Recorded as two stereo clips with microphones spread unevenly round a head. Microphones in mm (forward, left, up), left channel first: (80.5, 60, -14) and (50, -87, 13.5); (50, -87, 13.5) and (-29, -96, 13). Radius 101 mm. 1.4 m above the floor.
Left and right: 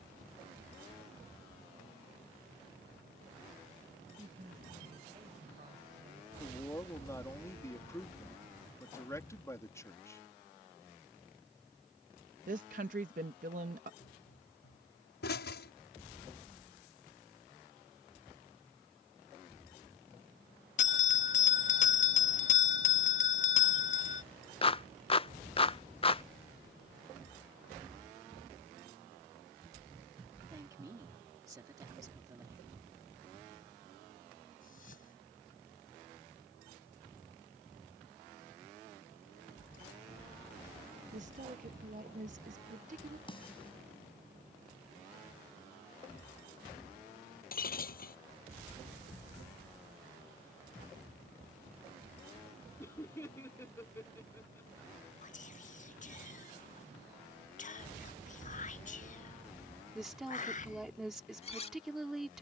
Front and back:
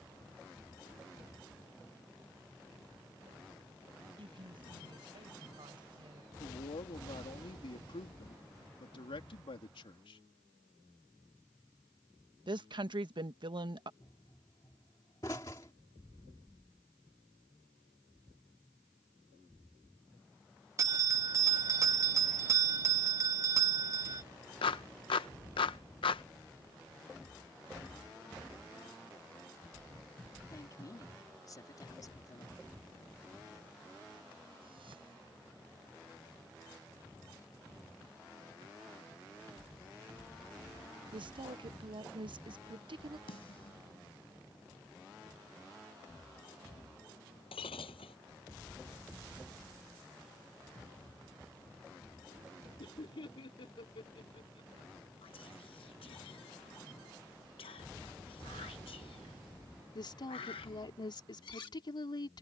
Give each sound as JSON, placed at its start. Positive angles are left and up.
{"t": 4.2, "sound": "a woman speaking", "azimuth_deg": -165}
{"t": 6.4, "sound": "a man speaking", "azimuth_deg": 5}
{"t": 12.5, "sound": "a woman speaking", "azimuth_deg": -155}
{"t": 14.0, "sound": "a pop", "azimuth_deg": 75}
{"t": 20.8, "sound": "a bell", "azimuth_deg": 125}
{"t": 24.6, "sound": "a clap", "azimuth_deg": 20}
{"t": 30.5, "sound": "a woman speaking", "azimuth_deg": -35}
{"t": 34.6, "sound": "a whoosh", "azimuth_deg": 135}
{"t": 41.1, "sound": "a woman speaking", "azimuth_deg": -160}
{"t": 43.3, "sound": "a snare drum", "azimuth_deg": 20}
{"t": 47.5, "sound": "breaking glass", "azimuth_deg": 55}
{"t": 52.8, "sound": "laughter", "azimuth_deg": 5}
{"t": 55.2, "sound": "whispering", "azimuth_deg": 40}
{"t": 60.0, "sound": "a woman speaking", "azimuth_deg": -15}
{"t": 61.4, "sound": "cutlery clinking", "azimuth_deg": 30}